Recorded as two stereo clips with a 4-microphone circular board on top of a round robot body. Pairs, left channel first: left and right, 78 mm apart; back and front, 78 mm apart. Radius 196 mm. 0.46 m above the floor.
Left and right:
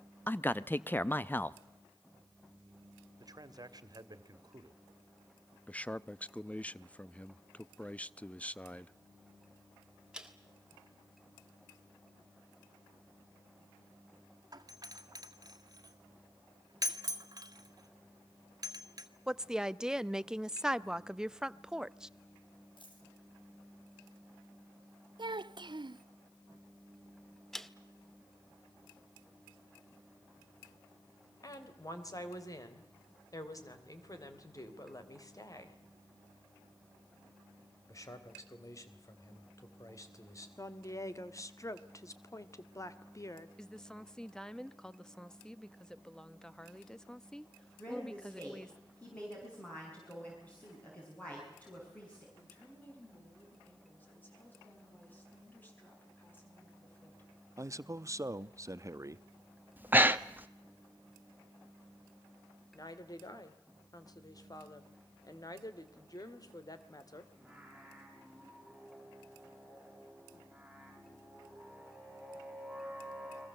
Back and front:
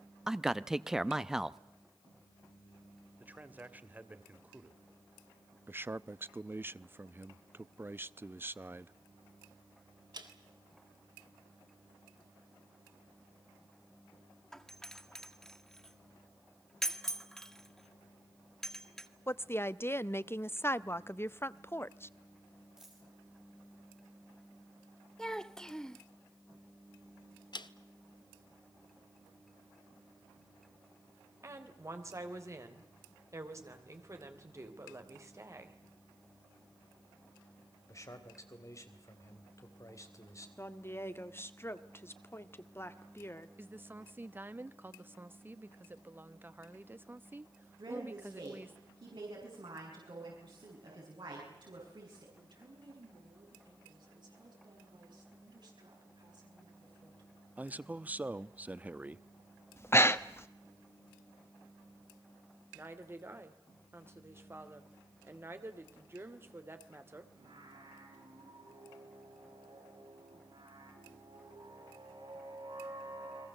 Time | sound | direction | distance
0.3 | a man speaking | 75° left | 1.0 m
3.2 | a man speaking | 65° right | 2.5 m
5.7 | a man speaking | 30° left | 0.8 m
10.1 | a man speaking | 10° right | 4 m
14.5 | a doorbell | 95° right | 2 m
19.3 | a woman speaking | 165° right | 0.9 m
22.8 | a dropped coin | 85° left | 6 m
25.2 | a child speaking | 95° right | 1.0 m
27.5 | a man speaking | 175° left | 1.6 m
31.4 | a woman speaking | 50° left | 3.5 m
37.9 | a man speaking | 135° left | 3.5 m
40.6 | a woman speaking | 130° left | 2.0 m
43.6 | a woman speaking | 15° left | 1.4 m
47.8 | a woman speaking | 15° left | 6.5 m
52.4 | a woman speaking | 20° left | 8 m
57.6 | a man speaking | 60° right | 1.1 m
59.8 | breathing | 145° right | 1.5 m
62.7 | a woman speaking | 55° left | 3 m
67.3 | singing | 5° right | 9 m